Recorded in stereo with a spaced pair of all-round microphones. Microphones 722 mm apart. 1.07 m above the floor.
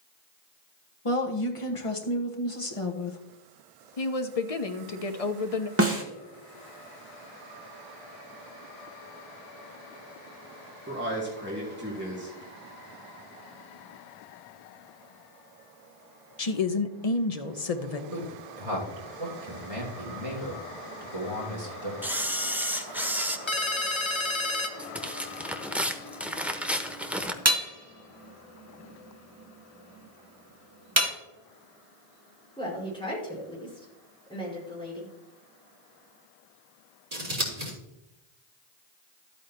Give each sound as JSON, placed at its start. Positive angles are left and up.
{"t": 1.1, "sound": "a woman speaking", "side_deg": 45, "distance_m": 1.5}
{"t": 4.0, "sound": "a woman speaking", "side_deg": 55, "distance_m": 1.1}
{"t": 5.8, "sound": "a snare drum", "side_deg": -20, "distance_m": 1.3}
{"t": 10.9, "sound": "a man speaking", "side_deg": -15, "distance_m": 2.5}
{"t": 16.4, "sound": "a woman speaking", "side_deg": 55, "distance_m": 1.0}
{"t": 18.1, "sound": "a man speaking", "side_deg": -50, "distance_m": 3.5}
{"t": 22.0, "sound": "a camera shutter", "side_deg": -5, "distance_m": 0.7}
{"t": 23.5, "sound": "a ringtone", "side_deg": 40, "distance_m": 1.0}
{"t": 24.8, "sound": "tearing paper", "side_deg": 0, "distance_m": 0.8}
{"t": 27.4, "sound": "hammering", "side_deg": -20, "distance_m": 1.1}
{"t": 32.6, "sound": "a woman speaking", "side_deg": 5, "distance_m": 5.0}
{"t": 37.1, "sound": "scissors", "side_deg": -60, "distance_m": 3.5}